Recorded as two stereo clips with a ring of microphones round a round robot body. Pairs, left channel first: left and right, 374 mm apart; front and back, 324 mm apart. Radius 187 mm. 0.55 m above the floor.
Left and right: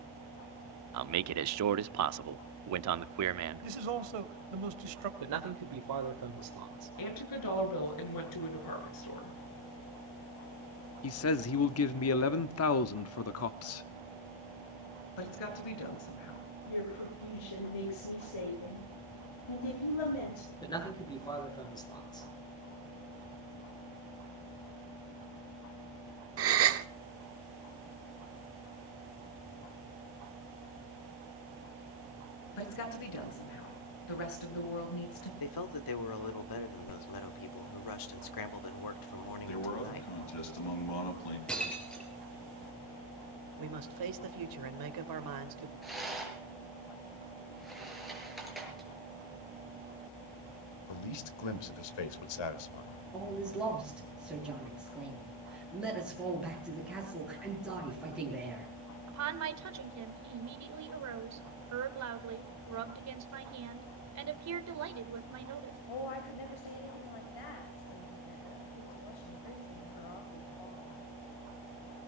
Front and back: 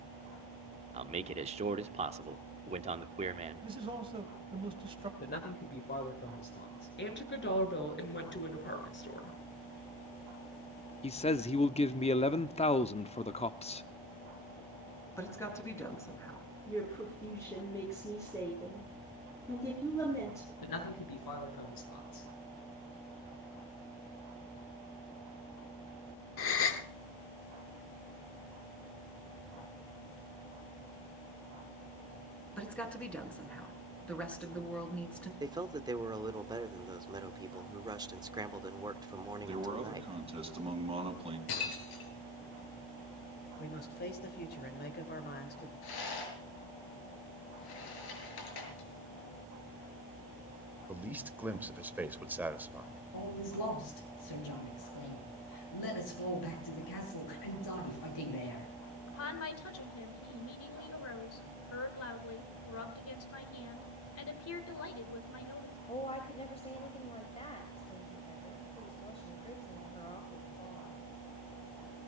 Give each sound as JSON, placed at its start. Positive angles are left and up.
{"t": 0.9, "sound": "a man speaking", "azimuth_deg": -115, "distance_m": 0.8}
{"t": 3.6, "sound": "a man speaking", "azimuth_deg": -105, "distance_m": 2.5}
{"t": 5.2, "sound": "a man speaking", "azimuth_deg": -65, "distance_m": 2.0}
{"t": 7.0, "sound": "a woman speaking", "azimuth_deg": 55, "distance_m": 7.0}
{"t": 11.0, "sound": "a man speaking", "azimuth_deg": 65, "distance_m": 0.8}
{"t": 15.1, "sound": "a woman speaking", "azimuth_deg": 80, "distance_m": 7.5}
{"t": 16.7, "sound": "a woman speaking", "azimuth_deg": 80, "distance_m": 9.5}
{"t": 20.6, "sound": "a man speaking", "azimuth_deg": 10, "distance_m": 6.5}
{"t": 26.4, "sound": "a gasp", "azimuth_deg": -45, "distance_m": 1.3}
{"t": 32.5, "sound": "a woman speaking", "azimuth_deg": 85, "distance_m": 8.0}
{"t": 35.4, "sound": "a man speaking", "azimuth_deg": 105, "distance_m": 1.7}
{"t": 39.5, "sound": "a man speaking", "azimuth_deg": 110, "distance_m": 5.5}
{"t": 41.5, "sound": "breaking glass", "azimuth_deg": 0, "distance_m": 5.0}
{"t": 43.6, "sound": "a man speaking", "azimuth_deg": -65, "distance_m": 2.5}
{"t": 45.8, "sound": "a rattle", "azimuth_deg": 0, "distance_m": 6.5}
{"t": 50.9, "sound": "a man speaking", "azimuth_deg": 95, "distance_m": 2.0}
{"t": 53.1, "sound": "a man speaking", "azimuth_deg": 0, "distance_m": 10.0}
{"t": 59.1, "sound": "a woman speaking", "azimuth_deg": -45, "distance_m": 2.5}
{"t": 65.9, "sound": "a woman speaking", "azimuth_deg": 70, "distance_m": 3.5}